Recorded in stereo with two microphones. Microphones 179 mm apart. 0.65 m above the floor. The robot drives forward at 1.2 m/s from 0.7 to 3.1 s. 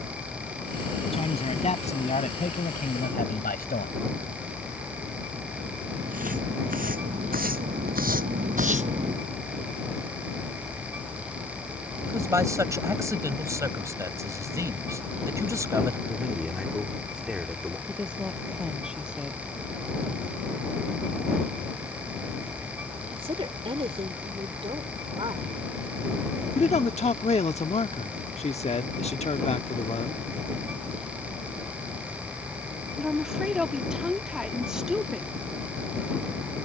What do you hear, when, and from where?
1.1 s a man speaking: 30° left (ahead or behind); by 4.0 s 50° left (ahead or behind)
6.0 s footsteps: 45° right (ahead or behind); by 9.2 s 30° right (ahead or behind)
12.0 s a man speaking: 15° right (ahead or behind)
16.1 s a man speaking: 5° right (ahead or behind)
17.9 s a woman speaking: 5° right (ahead or behind)
23.1 s a woman speaking: 25° right (ahead or behind)
26.6 s a man speaking: 35° left (ahead or behind)
33.0 s a woman speaking: 5° right (ahead or behind)